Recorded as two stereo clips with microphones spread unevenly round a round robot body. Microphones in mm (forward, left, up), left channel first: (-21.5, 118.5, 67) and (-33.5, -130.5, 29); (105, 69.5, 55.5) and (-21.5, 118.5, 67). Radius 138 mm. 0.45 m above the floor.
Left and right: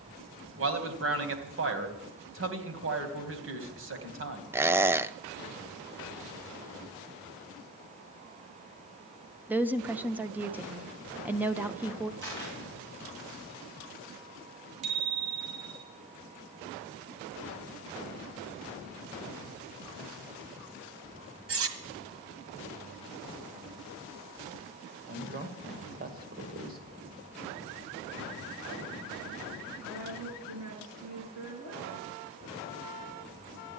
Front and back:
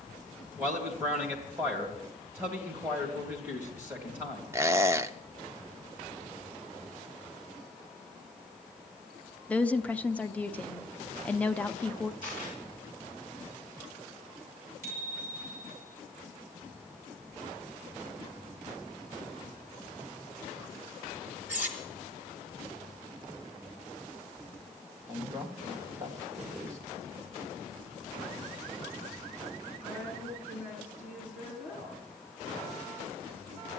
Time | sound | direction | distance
0.6 | a man speaking | 120° right | 2.5 m
4.5 | a squeak | 145° right | 0.5 m
9.5 | a woman speaking | 60° right | 0.7 m
12.2 | a camera shutter | 135° right | 7.5 m
14.8 | a bicycle bell | 155° right | 6 m
21.5 | cutlery clinking | 120° right | 1.6 m
25.1 | a woman speaking | 130° right | 2.5 m
29.8 | a woman speaking | 105° right | 7 m